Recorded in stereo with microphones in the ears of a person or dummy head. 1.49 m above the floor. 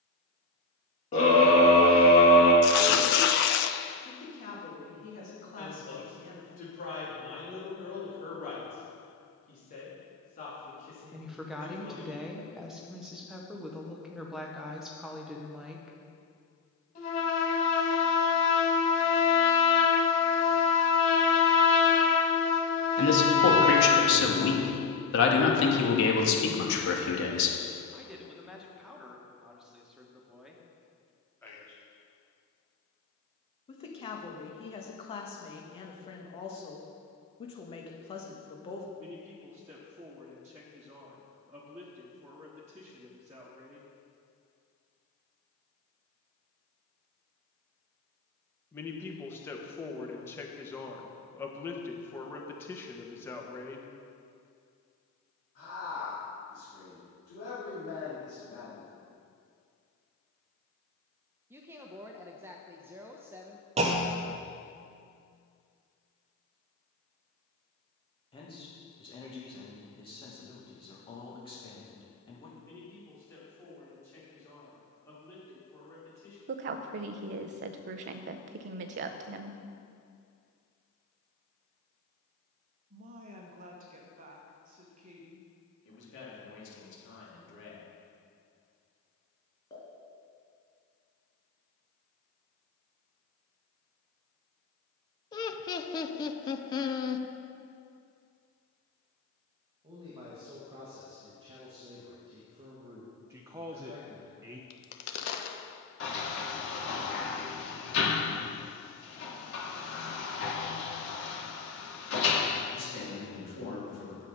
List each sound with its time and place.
1.1 s a scream: 40° left (ahead or behind), 3.5 m
2.6 s tearing paper: 65° left (ahead or behind), 0.6 m
4.0 s a woman speaking: 45° left (ahead or behind), 2.5 m
5.6 s a woman speaking: 50° left (ahead or behind), 3 m
11.1 s a woman speaking: centre (ahead or behind), 1.3 m
16.9 s a trumpet: 45° left (ahead or behind), 3 m
23.0 s a man speaking: 70° left (ahead or behind), 1.9 m
27.9 s a man speaking: 10° right (ahead or behind), 1.4 m
31.4 s a man speaking: 15° left (ahead or behind), 2.5 m
33.7 s a woman speaking: 35° left (ahead or behind), 1.4 m
39.0 s a man speaking: 20° right (ahead or behind), 1.2 m
48.7 s a man speaking: 10° left (ahead or behind), 1.2 m
55.5 s a man speaking: 55° left (ahead or behind), 3.5 m
61.5 s a woman speaking: 20° right (ahead or behind), 0.8 m
63.8 s a clunk: 30° right (ahead or behind), 0.7 m
68.3 s a man speaking: 30° left (ahead or behind), 2 m
72.6 s a man speaking: 20° left (ahead or behind), 3.5 m
76.5 s a woman speaking: 50° right (ahead or behind), 0.5 m
82.9 s a woman speaking: 40° right (ahead or behind), 1.3 m
85.8 s a man speaking: 70° left (ahead or behind), 3 m
89.7 s a pop: 25° left (ahead or behind), 3.5 m
95.3 s laughter: 20° left (ahead or behind), 0.7 m
99.8 s a man speaking: 20° right (ahead or behind), 1.6 m
103.3 s a man speaking: 20° right (ahead or behind), 0.6 m
104.7 s a crack: 60° left (ahead or behind), 1.0 m
106.0 s a sliding door: 65° left (ahead or behind), 2.5 m
112.7 s a man speaking: 55° left (ahead or behind), 3 m